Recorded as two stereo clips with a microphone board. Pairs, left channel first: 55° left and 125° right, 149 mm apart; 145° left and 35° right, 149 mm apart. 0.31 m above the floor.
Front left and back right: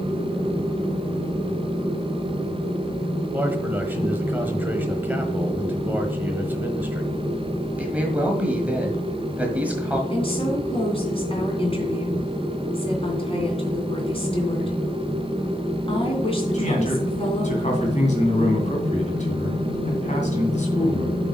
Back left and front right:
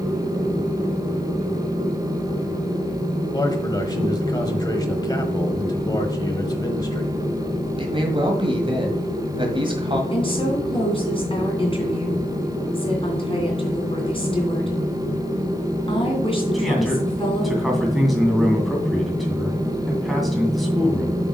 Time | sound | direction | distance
3.3 | a man speaking | 175° left | 1.0 m
7.8 | a man speaking | 50° right | 1.7 m
10.1 | a woman speaking | 100° left | 2.5 m
16.5 | a man speaking | 55° left | 2 m